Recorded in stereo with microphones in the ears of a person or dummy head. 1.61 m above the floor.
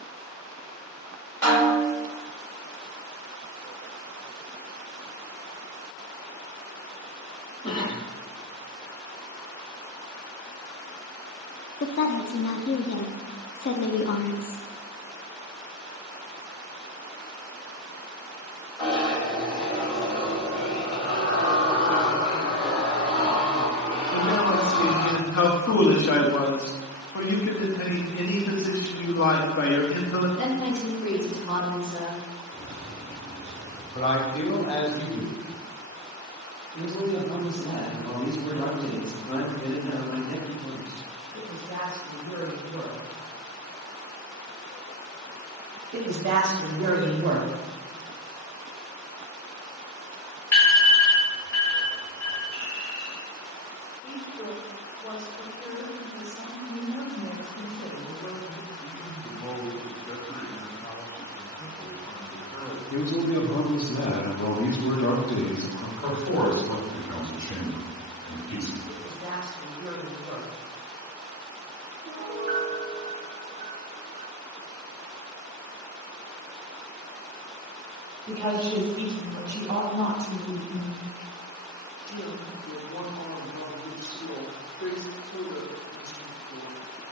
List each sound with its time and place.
1.4 s a snare drum: 15° left (ahead or behind), 2 m
7.6 s a cough: 25° left (ahead or behind), 1.0 m
11.8 s a woman speaking: 60° left (ahead or behind), 0.5 m
18.8 s a zipper: 30° left (ahead or behind), 1.8 m
24.1 s a man speaking: 75° left (ahead or behind), 0.9 m
30.4 s a woman speaking: 40° left (ahead or behind), 1.3 m
32.5 s a microwave: 60° right (ahead or behind), 1.0 m
33.9 s a man speaking: 35° left (ahead or behind), 1.3 m
36.7 s a man speaking: 50° left (ahead or behind), 1.7 m
41.3 s a man speaking: 30° left (ahead or behind), 1.6 m
45.9 s a man speaking: 55° right (ahead or behind), 1.2 m
50.5 s an alarm: 10° left (ahead or behind), 1.9 m
52.5 s a clink: 55° left (ahead or behind), 2.0 m
54.0 s a woman speaking: 15° left (ahead or behind), 1.9 m
56.7 s a woman speaking: 40° left (ahead or behind), 1.2 m
58.8 s a man speaking: 15° left (ahead or behind), 0.8 m
62.9 s a man speaking: 65° left (ahead or behind), 0.6 m
66.0 s a man speaking: 70° left (ahead or behind), 1.9 m
68.9 s a man speaking: 10° right (ahead or behind), 1.5 m
72.0 s a piano: 45° right (ahead or behind), 0.8 m
78.3 s a woman speaking: 25° right (ahead or behind), 1.4 m
82.0 s a woman speaking: 90° left, 1.1 m